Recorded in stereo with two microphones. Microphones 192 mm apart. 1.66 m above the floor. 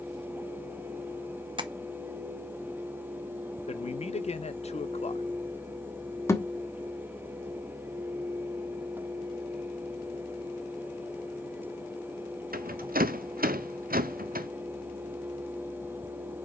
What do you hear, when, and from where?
1.6 s tapping: 25° right (ahead or behind), 0.8 m
3.7 s a man speaking: 35° left (ahead or behind), 0.9 m
6.3 s a thud: 15° left (ahead or behind), 1.2 m
12.5 s a rattle: 50° right (ahead or behind), 0.6 m